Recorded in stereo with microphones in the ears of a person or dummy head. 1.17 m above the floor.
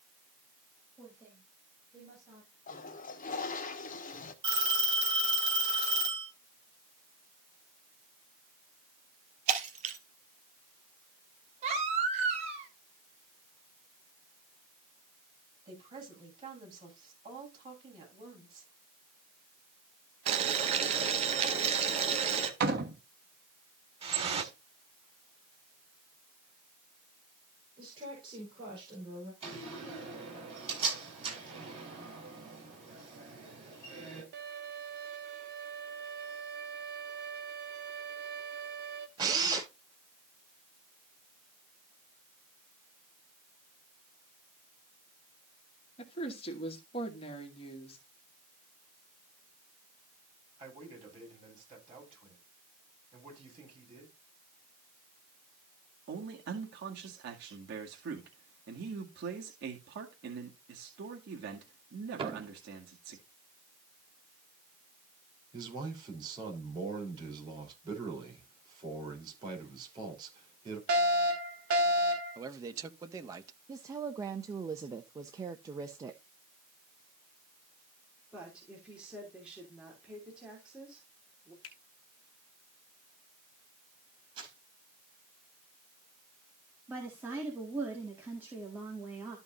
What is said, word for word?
Poor thing. They must not. They presently found themselves all talking at once. The strike seemed crushed under a... At first it was ordinary news. I waited a bit and then stepped out to him. And what do you think he did? Only unconscious action bears fruit, and he who plays a part in an historic event never understands its significance. His wife and son mourned his loss bitterly, for in spite of his faults, he had... However, they took what they liked. His telegram to Elizabeth was characteristic. But if he said they should not pay the taxes... By the side of a wood in a country a long way off,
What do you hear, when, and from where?
1.0 s a woman speaking: 20° right (ahead or behind), 6.5 m; by 2.6 s 30° right (ahead or behind), 7 m
2.7 s a toilet flushing: 50° left (ahead or behind), 1.3 m
4.4 s a phone ringing: 35° right (ahead or behind), 5.5 m
9.5 s breaking glass: 45° right (ahead or behind), 2.5 m
11.6 s a baby crying: 45° right (ahead or behind), 2.5 m
15.7 s a woman speaking: 35° right (ahead or behind), 7.5 m
20.3 s boiling: 40° right (ahead or behind), 1.4 m
22.6 s a door slam: 50° right (ahead or behind), 1.2 m
24.0 s dripping: 25° right (ahead or behind), 1.6 m
27.8 s a woman speaking: 35° right (ahead or behind), 4.5 m
29.4 s a door slam: 35° right (ahead or behind), 9 m
34.3 s a violin: 55° right (ahead or behind), 1.3 m
39.2 s a drill: 30° right (ahead or behind), 5.5 m
46.0 s a woman speaking: 35° left (ahead or behind), 2 m
50.6 s a man speaking: 35° right (ahead or behind), 8 m
56.1 s a man speaking: 60° right (ahead or behind), 1.8 m
62.2 s a thud: 25° right (ahead or behind), 1.2 m
65.5 s a man speaking: 30° right (ahead or behind), 4 m
70.9 s a fire alarm: 65° right (ahead or behind), 4 m
72.3 s a man speaking: 25° right (ahead or behind), 0.9 m
73.7 s a woman speaking: 20° right (ahead or behind), 0.6 m
78.3 s a woman speaking: 10° right (ahead or behind), 3 m
81.6 s a finger snap: 75° left (ahead or behind), 1.8 m
84.4 s crumpling: 35° right (ahead or behind), 4 m
86.9 s a woman speaking: 15° right (ahead or behind), 2 m